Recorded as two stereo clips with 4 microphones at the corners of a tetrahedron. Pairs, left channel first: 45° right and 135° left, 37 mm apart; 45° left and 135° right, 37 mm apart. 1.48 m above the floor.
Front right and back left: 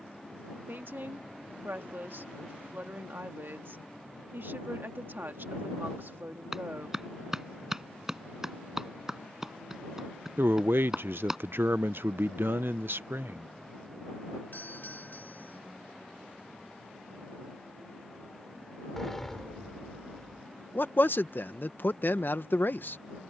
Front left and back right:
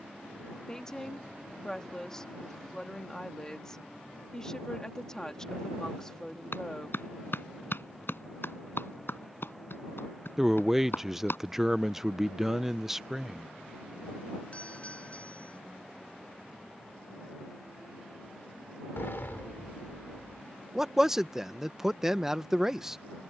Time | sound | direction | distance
0.7 | a woman speaking | 115° left | ?
6.5 | a clap | 55° left | ?
10.4 | a man speaking | 140° left | ?
14.5 | a doorbell | 15° right | ?
19.0 | a sliding door | 35° left | ?
20.8 | a man speaking | 60° right | ?